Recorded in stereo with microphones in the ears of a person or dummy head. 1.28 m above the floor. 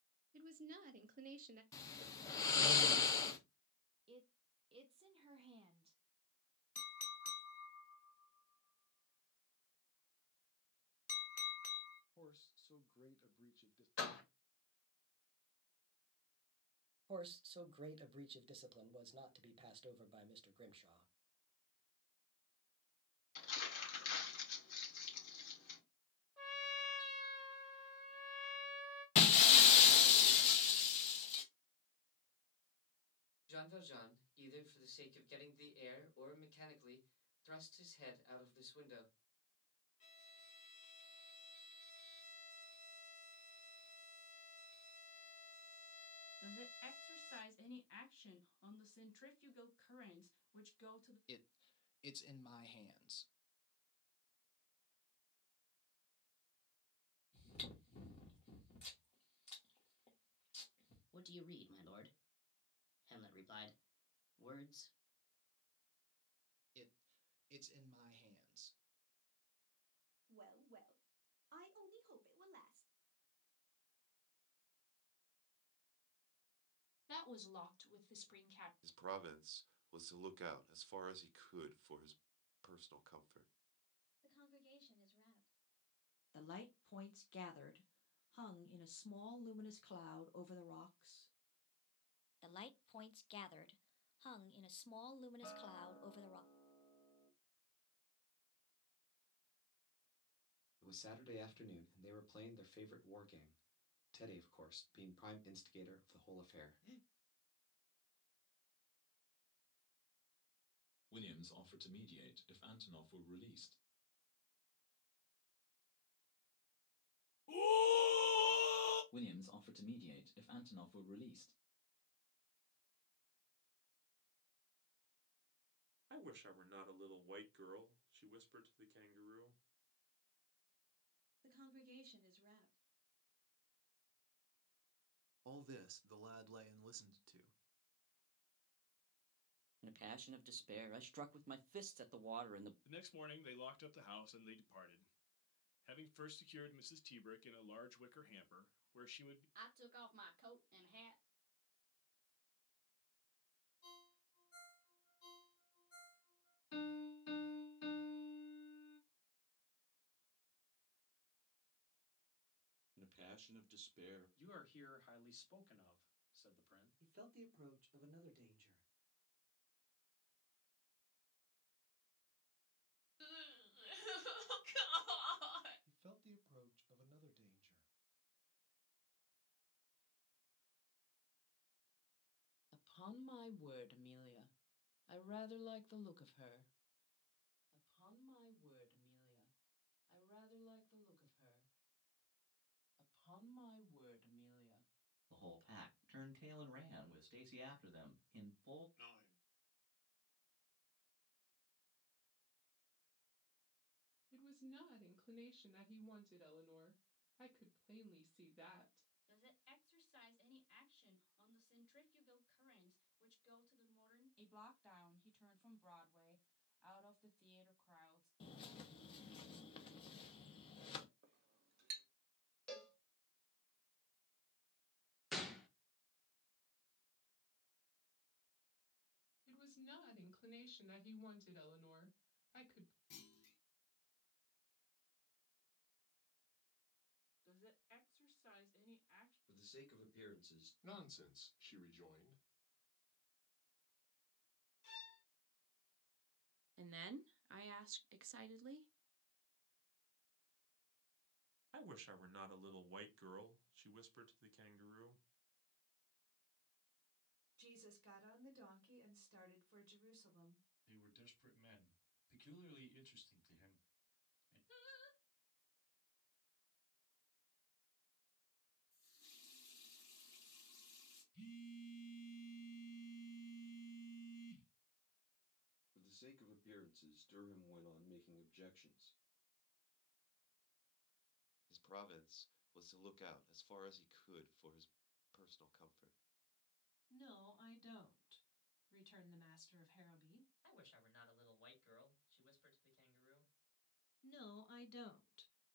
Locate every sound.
0.3 s a woman speaking: 40° right (ahead or behind), 0.6 m
1.7 s snoring: 25° left (ahead or behind), 0.7 m
4.1 s a woman speaking: 25° right (ahead or behind), 0.5 m
6.8 s a clink: 45° left (ahead or behind), 0.8 m
12.2 s a man speaking: 25° left (ahead or behind), 0.6 m
14.0 s a door slam: 70° left (ahead or behind), 1.7 m
17.1 s a man speaking: 25° right (ahead or behind), 0.8 m
23.4 s crumpling: 55° left (ahead or behind), 2.0 m
26.4 s a trumpet: centre (ahead or behind), 1.6 m
29.1 s breaking glass: 40° left (ahead or behind), 0.7 m
33.5 s a man speaking: 60° left (ahead or behind), 2 m
40.0 s a violin: 40° left (ahead or behind), 0.6 m
46.4 s a woman speaking: 65° left (ahead or behind), 1.3 m
51.3 s a man speaking: 30° left (ahead or behind), 0.6 m
57.3 s chewing: 40° left (ahead or behind), 1.0 m
61.1 s a man speaking: 25° left (ahead or behind), 1.0 m
66.8 s a man speaking: 35° right (ahead or behind), 0.7 m
70.3 s a woman speaking: 50° right (ahead or behind), 1.0 m
77.1 s a woman speaking: 65° left (ahead or behind), 1.6 m
78.8 s a man speaking: 65° right (ahead or behind), 0.6 m
84.2 s a woman speaking: 30° left (ahead or behind), 2.5 m
86.3 s a woman speaking: 60° left (ahead or behind), 0.5 m
92.4 s a woman speaking: 35° left (ahead or behind), 0.6 m
95.4 s a guitar: 30° left (ahead or behind), 0.7 m
100.8 s a man speaking: 25° left (ahead or behind), 1.3 m
106.8 s breathing: 65° left (ahead or behind), 1.0 m
111.1 s a man speaking: 30° left (ahead or behind), 1.6 m
117.5 s a scream: 50° left (ahead or behind), 1.0 m
119.1 s a man speaking: 40° left (ahead or behind), 0.7 m
126.1 s a man speaking: 55° right (ahead or behind), 0.8 m
131.4 s a woman speaking: 45° right (ahead or behind), 1.0 m
135.4 s a man speaking: 85° right, 0.6 m
139.8 s a man speaking: 45° right (ahead or behind), 0.5 m
142.8 s a man speaking: 85° left, 0.7 m
149.6 s a woman speaking: 50° right (ahead or behind), 1.0 m
153.8 s a ringtone: 55° left (ahead or behind), 2.5 m
156.7 s a piano: 75° left (ahead or behind), 2 m
163.0 s a man speaking: 35° right (ahead or behind), 0.6 m
164.4 s a man speaking: 45° left (ahead or behind), 2 m
167.0 s a man speaking: 45° right (ahead or behind), 1.3 m
173.2 s crying: centre (ahead or behind), 1.7 m
175.9 s a man speaking: 30° right (ahead or behind), 0.8 m
182.7 s a woman speaking: 40° left (ahead or behind), 0.7 m
187.7 s a woman speaking: 25° left (ahead or behind), 2.5 m
193.0 s a woman speaking: 30° left (ahead or behind), 2.5 m
195.3 s a man speaking: 60° right (ahead or behind), 1.6 m
199.0 s a man speaking: 55° left (ahead or behind), 1.9 m
204.3 s a woman speaking: centre (ahead or behind), 0.9 m
209.3 s a woman speaking: 45° left (ahead or behind), 2.5 m
214.4 s a woman speaking: centre (ahead or behind), 1.9 m
218.4 s a bird: 35° left (ahead or behind), 0.7 m
221.2 s a clink: 55° right (ahead or behind), 0.7 m
222.7 s a cowbell: 5° left (ahead or behind), 1.3 m
225.3 s a gunshot: 5° right (ahead or behind), 0.6 m
229.5 s a woman speaking: 55° left (ahead or behind), 3 m
233.1 s a clunk: 90° left, 1.1 m
237.4 s a woman speaking: 50° left (ahead or behind), 2.5 m
239.5 s a man speaking: 65° left (ahead or behind), 1.6 m
240.8 s a man speaking: 25° left (ahead or behind), 2 m
244.8 s a violin: 70° left (ahead or behind), 1.2 m
246.8 s a woman speaking: 65° right (ahead or behind), 0.6 m
251.7 s a man speaking: 65° right (ahead or behind), 0.9 m
257.6 s a woman speaking: 55° right (ahead or behind), 1.5 m
260.9 s a man speaking: 50° left (ahead or behind), 3 m
264.7 s singing: 45° left (ahead or behind), 2.5 m
268.9 s a running tap: 25° left (ahead or behind), 2.5 m
271.3 s a phone buzzing: 25° left (ahead or behind), 2 m
275.9 s a man speaking: 35° left (ahead or behind), 0.8 m
281.7 s a man speaking: 35° left (ahead or behind), 0.6 m
287.1 s a woman speaking: 30° left (ahead or behind), 2.5 m
290.6 s a man speaking: 55° left (ahead or behind), 3 m
294.2 s a woman speaking: 55° left (ahead or behind), 0.8 m